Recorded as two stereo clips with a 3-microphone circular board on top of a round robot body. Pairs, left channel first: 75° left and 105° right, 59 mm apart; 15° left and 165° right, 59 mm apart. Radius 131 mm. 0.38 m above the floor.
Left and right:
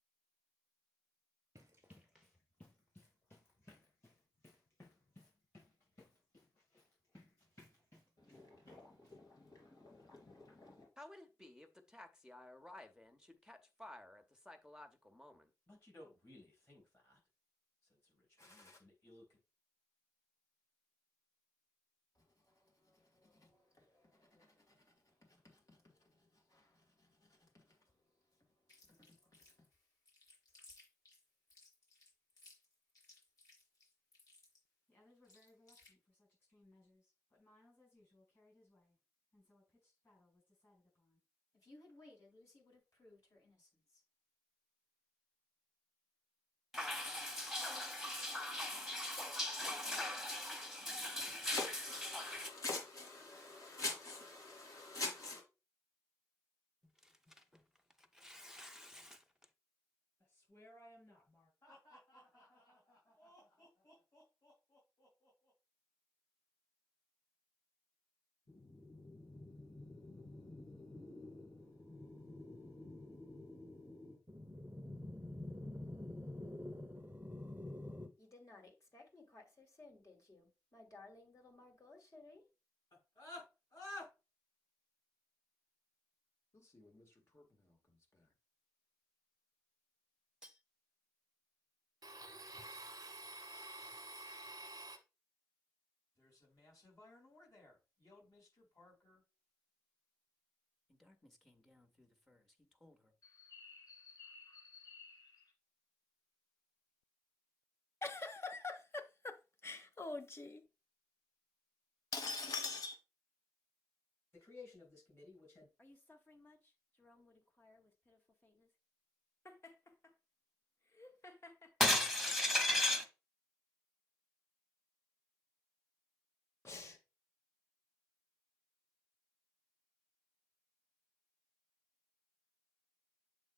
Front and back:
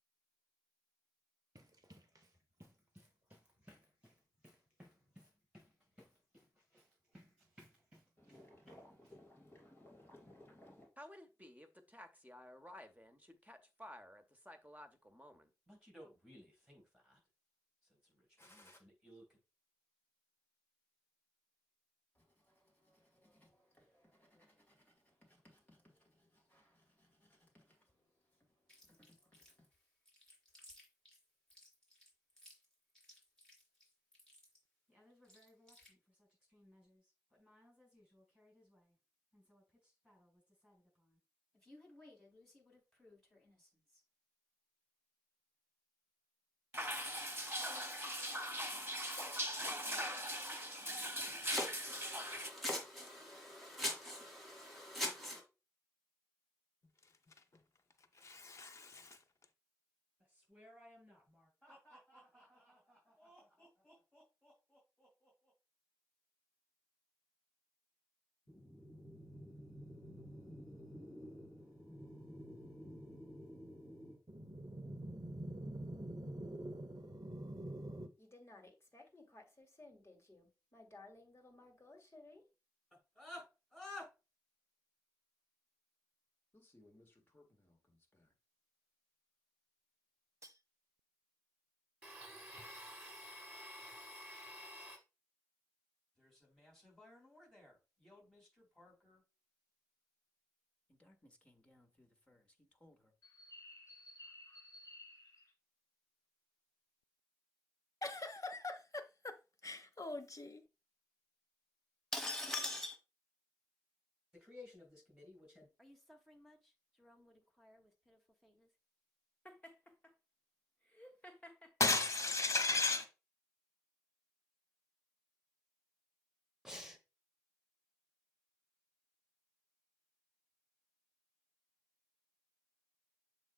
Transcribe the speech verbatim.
How would it be if the taxi I arrive in should catch fire at the psychological moment? But you don't really think that, said Sir Richmond with an ill... The others were very reluctant for such extreme measures, but Miles, as usual, carried his way, and so a pitched battle was decided upon. If you had waited, Lucy would have proved her innocence. I swear I am not, Mark. Not expect me quite so soon, did you, my darling little Margot Cherie? Ah! Ah! We'll see when Mister Torpenhow comes back. There's a massive iron ore there, yelled Mister Parker. And darkness came down through the firs. He told her. Oh, gee. The creation of this committee, which had... Are you suffering much? Jerome would inquire with pitiful faintness.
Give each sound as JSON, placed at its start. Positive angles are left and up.
{"t": 1.6, "sound": "running footsteps", "azimuth_deg": -140, "distance_m": 0.6}
{"t": 8.2, "sound": "boiling", "azimuth_deg": 70, "distance_m": 2.5}
{"t": 11.0, "sound": "a woman speaking", "azimuth_deg": -170, "distance_m": 1.1}
{"t": 15.7, "sound": "a man speaking", "azimuth_deg": 115, "distance_m": 4.0}
{"t": 18.4, "sound": "a gunshot", "azimuth_deg": 55, "distance_m": 1.6}
{"t": 22.1, "sound": "writing", "azimuth_deg": 75, "distance_m": 2.0}
{"t": 28.7, "sound": "chewing", "azimuth_deg": 95, "distance_m": 3.5}
{"t": 34.9, "sound": "a woman speaking", "azimuth_deg": 120, "distance_m": 4.5}
{"t": 41.5, "sound": "a woman speaking", "azimuth_deg": 100, "distance_m": 4.0}
{"t": 46.7, "sound": "dripping", "azimuth_deg": 170, "distance_m": 1.3}
{"t": 51.5, "sound": "chopping", "azimuth_deg": 105, "distance_m": 1.9}
{"t": 56.8, "sound": "tearing paper", "azimuth_deg": -20, "distance_m": 0.5}
{"t": 60.2, "sound": "a woman speaking", "azimuth_deg": 125, "distance_m": 4.0}
{"t": 61.6, "sound": "laughter", "azimuth_deg": 100, "distance_m": 3.5}
{"t": 68.5, "sound": "breathing", "azimuth_deg": 105, "distance_m": 3.5}
{"t": 74.3, "sound": "breathing", "azimuth_deg": -165, "distance_m": 0.6}
{"t": 78.2, "sound": "a woman speaking", "azimuth_deg": 55, "distance_m": 2.0}
{"t": 82.9, "sound": "a scream", "azimuth_deg": 100, "distance_m": 5.5}
{"t": 86.5, "sound": "a man speaking", "azimuth_deg": 60, "distance_m": 2.0}
{"t": 90.4, "sound": "cutlery clinking", "azimuth_deg": 180, "distance_m": 0.8}
{"t": 92.0, "sound": "a blender", "azimuth_deg": -95, "distance_m": 0.7}
{"t": 96.2, "sound": "a man speaking", "azimuth_deg": 100, "distance_m": 3.5}
{"t": 100.9, "sound": "a man speaking", "azimuth_deg": -10, "distance_m": 1.2}
{"t": 103.2, "sound": "a bird", "azimuth_deg": 45, "distance_m": 1.3}
{"t": 108.0, "sound": "a giggle", "azimuth_deg": 35, "distance_m": 0.8}
{"t": 112.1, "sound": "breaking glass", "azimuth_deg": 95, "distance_m": 0.5}
{"t": 114.3, "sound": "a man speaking", "azimuth_deg": 115, "distance_m": 4.0}
{"t": 115.8, "sound": "a woman speaking", "azimuth_deg": 105, "distance_m": 1.5}
{"t": 119.5, "sound": "laughter", "azimuth_deg": 75, "distance_m": 1.1}
{"t": 121.8, "sound": "breaking glass", "azimuth_deg": -15, "distance_m": 1.0}
{"t": 126.7, "sound": "breathing", "azimuth_deg": 115, "distance_m": 0.9}